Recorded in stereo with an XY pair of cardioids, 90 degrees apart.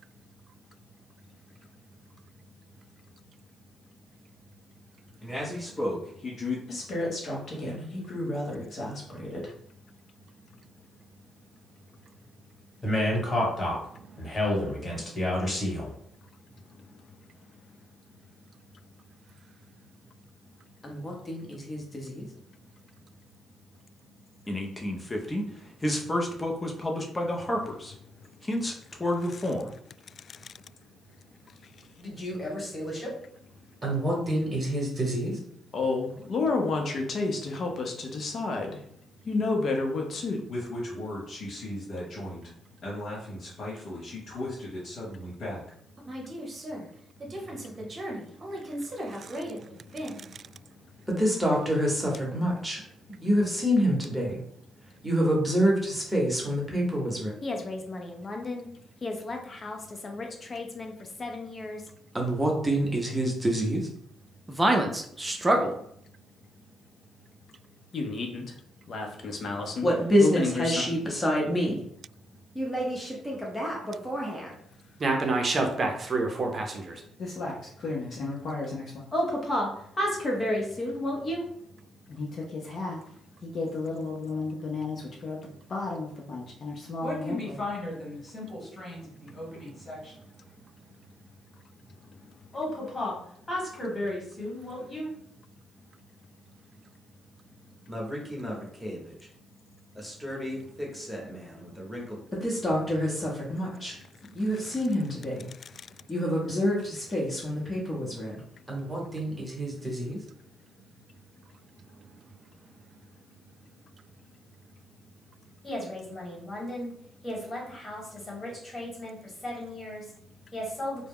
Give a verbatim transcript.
And as he spoke, he drew... His spirits dropped again, and he grew rather exasperated. The man caught Doc and held him against the outer seal. And what then is his disease? In eighteen fifty, his first book was published by the Harpers, Hints Toward Reform. Did you ever sail a ship? And what then is his disease? Oh, Laura wants your taste to help us to decide. You know better what suit. With which words she seized that joint, and laughing spitefully, she twisted it suddenly back. Oh, my dear sir, the difference of the journey, only consider how great it would have been. But this doctor has suffered much. You have seen him today. You have observed his face when the paper was written. He has raised money in London. He has let the house to some rich tradesmen for seven years. And what then is his disease? Violence. Struggle. You needn't, laughed Miss Malison. What business has she beside me? You ladies should think of that beforehand. Knapp and I shoved back three or four passengers. This lacks clearness and requires an explanation. Oh, Papa, ask her very soon, won't you? When he took his hat, he gave the little old woman the bananas which grow at the bottom of the bunch and are small. What can be finer than the simple strains of the opening section? Oh, Papa, ask her very soon, won't you? Mavriky Mavrikevich, a sturdy, thick-set man with a wrinkled... But this doctor has suffered much. You have seen him today. You have observed his face when the paper was read. And what then is his disease? He has raised money in London. He has let the house to some rich tradesmen for seven years. He has sold the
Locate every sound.
5.2 s a man speaking: 5° left, 1.1 m; by 6.6 s 70° left, 0.5 m
6.7 s a woman speaking: 55° left, 1.1 m
12.8 s a man speaking: 30° left, 1.4 m
20.8 s a man speaking: 30° left, 0.8 m
24.5 s a man speaking: 20° left, 0.6 m
32.0 s a man speaking: 30° left, 1.4 m
33.8 s a man speaking: 30° right, 1.1 m
35.7 s a woman speaking: 55° left, 0.6 m
40.5 s a man speaking: 60° left, 1.0 m
46.0 s a woman speaking: 30° right, 1.0 m
51.1 s a woman speaking: 5° right, 1.0 m
57.4 s a woman speaking: 35° left, 0.6 m
62.1 s a man speaking: 15° right, 0.7 m
64.5 s a man speaking: 15° right, 0.5 m
67.9 s a man speaking: 55° left, 0.6 m
69.8 s a woman speaking: 25° left, 0.9 m
72.5 s a woman speaking: 5° left, 0.6 m
75.0 s a man speaking: 35° right, 0.6 m
77.2 s a man speaking: 60° left, 0.6 m
79.1 s a woman speaking: 35° left, 0.7 m
82.1 s a woman speaking: 50° left, 0.5 m
87.0 s a woman speaking: 35° left, 1.5 m
92.5 s a woman speaking: 30° left, 1.4 m
97.9 s a man speaking: straight ahead, 1.0 m
102.3 s a woman speaking: 30° left, 0.9 m
108.7 s a man speaking: 15° right, 1.1 m
115.6 s a woman speaking: 35° left, 1.4 m